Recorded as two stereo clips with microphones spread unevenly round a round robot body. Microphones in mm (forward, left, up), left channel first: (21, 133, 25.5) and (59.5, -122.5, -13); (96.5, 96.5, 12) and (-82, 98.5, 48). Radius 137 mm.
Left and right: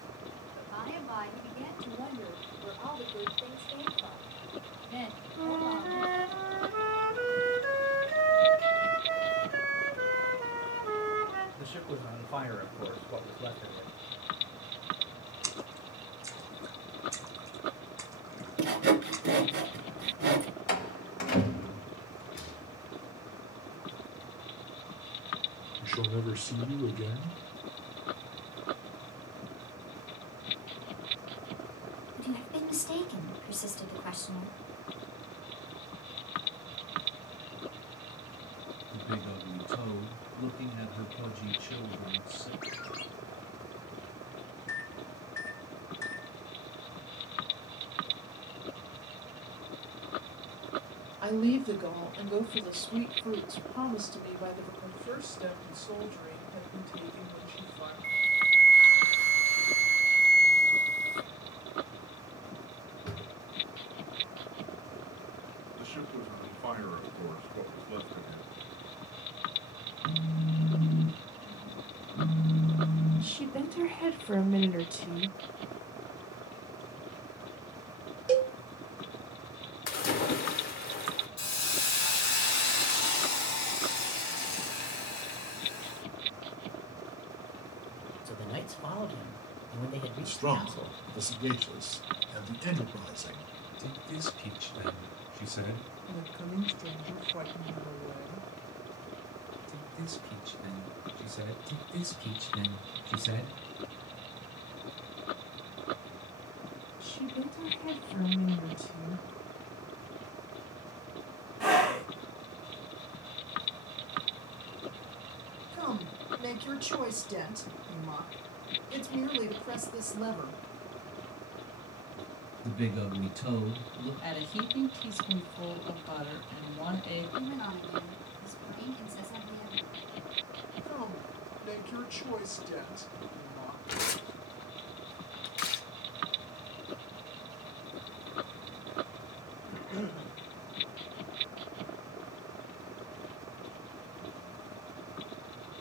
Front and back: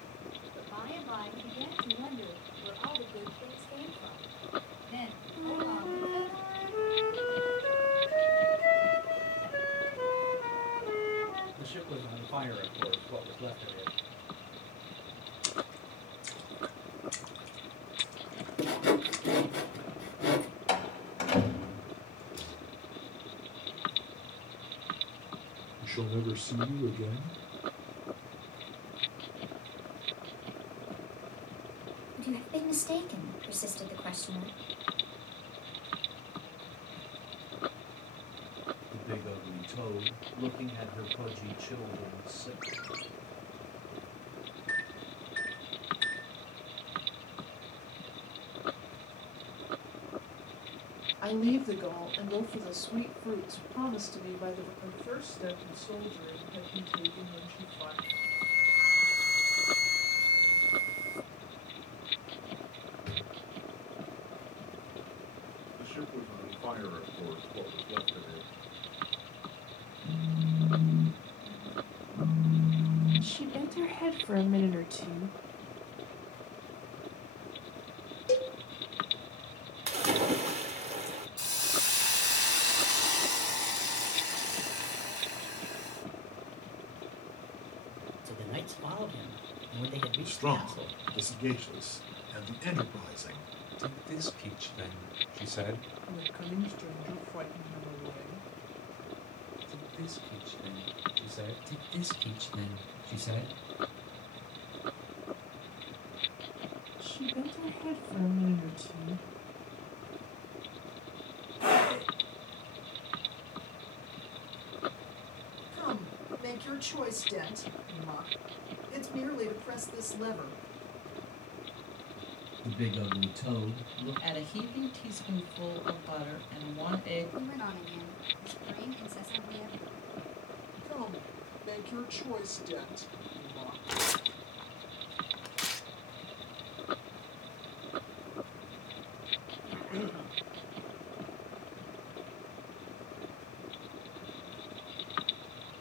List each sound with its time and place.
0.6 s a woman speaking: 85° right, 1.9 m; by 6.4 s 45° left, 3 m
5.4 s a flute: 60° right, 1.6 m
11.6 s a man speaking: 170° right, 1.2 m
15.4 s a splash: straight ahead, 0.6 m
18.6 s sawing: 35° right, 1.2 m
20.7 s a door slam: 45° left, 1.5 m
22.1 s a rattle: 55° left, 2.5 m
25.8 s a man speaking: 120° right, 0.8 m
32.2 s a woman speaking: 65° left, 2.5 m
38.9 s a man speaking: 50° left, 2 m
42.6 s a ringtone: 70° left, 2.5 m
44.7 s a microwave: 20° left, 0.8 m
51.2 s a woman speaking: 40° right, 1.2 m
54.8 s a woman speaking: 65° right, 1.8 m
58.0 s a flute: 5° left, 1.0 m
63.1 s a drawer: 25° left, 1.5 m
65.8 s a man speaking: 95° right, 1.2 m
70.0 s a phone buzzing: 65° left, 2.5 m
73.2 s a woman speaking: 30° right, 0.8 m
78.3 s a cowbell: 15° right, 1.6 m
79.9 s a splash: 140° left, 0.6 m
81.4 s a hiss: 110° left, 1.6 m
88.2 s a man speaking: 165° left, 0.9 m
90.2 s a man speaking: 50° right, 1.1 m
93.8 s a man speaking: 75° left, 1.9 m
96.1 s a woman speaking: 45° right, 0.8 m
99.7 s a man speaking: 100° right, 1.6 m
101.7 s a man speaking: 45° left, 3 m
107.0 s a woman speaking: 55° left, 3 m
111.6 s a scream: straight ahead, 1.9 m
115.7 s a woman speaking: 25° right, 1.7 m
122.6 s a man speaking: 135° right, 2.0 m
124.2 s a woman speaking: 30° left, 2 m
127.4 s a woman speaking: 30° left, 2 m
130.8 s a woman speaking: 40° left, 1.4 m
133.9 s tearing paper: 70° left, 0.9 m
139.7 s a cough: 20° left, 0.9 m